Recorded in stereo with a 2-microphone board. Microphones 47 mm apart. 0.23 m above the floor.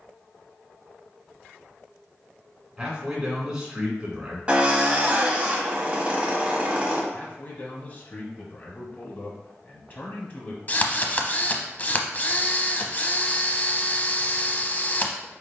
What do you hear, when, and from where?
2.8 s a man speaking: 10° right (ahead or behind), 2 m
4.5 s a drill: 25° right (ahead or behind), 1.1 m
7.1 s a man speaking: 35° left (ahead or behind), 1.3 m
10.7 s a drill: 35° left (ahead or behind), 0.6 m